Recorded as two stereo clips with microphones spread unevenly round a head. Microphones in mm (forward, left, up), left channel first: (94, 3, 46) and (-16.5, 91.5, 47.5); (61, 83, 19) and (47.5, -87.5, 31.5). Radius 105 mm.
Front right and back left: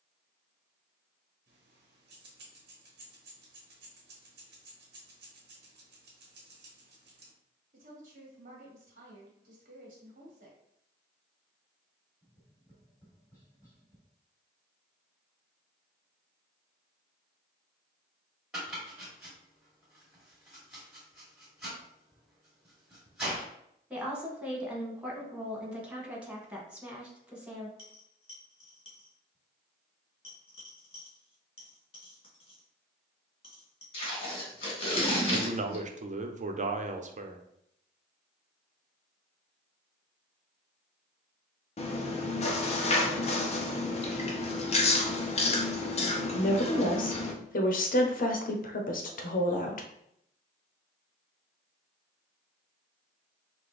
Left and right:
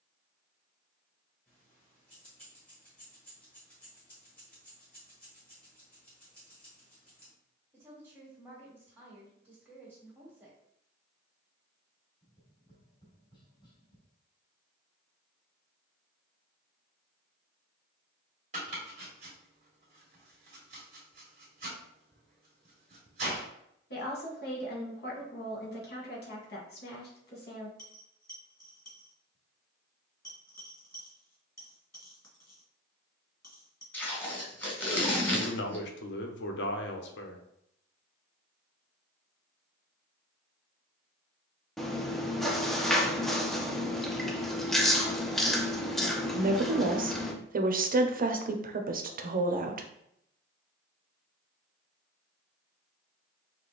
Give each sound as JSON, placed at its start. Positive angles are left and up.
{"t": 1.5, "sound": "keys jangling", "azimuth_deg": 170, "distance_m": 1.1}
{"t": 7.7, "sound": "a woman speaking", "azimuth_deg": -175, "distance_m": 1.5}
{"t": 12.2, "sound": "tapping", "azimuth_deg": 25, "distance_m": 1.9}
{"t": 18.5, "sound": "chopping", "azimuth_deg": -135, "distance_m": 1.6}
{"t": 23.9, "sound": "a woman speaking", "azimuth_deg": 60, "distance_m": 2.0}
{"t": 27.8, "sound": "a dropped coin", "azimuth_deg": 10, "distance_m": 2.5}
{"t": 33.9, "sound": "tape being pulled", "azimuth_deg": 5, "distance_m": 1.9}
{"t": 35.3, "sound": "a man speaking", "azimuth_deg": 105, "distance_m": 0.8}
{"t": 41.8, "sound": "chewing", "azimuth_deg": -5, "distance_m": 0.6}
{"t": 46.3, "sound": "a woman speaking", "azimuth_deg": -55, "distance_m": 0.8}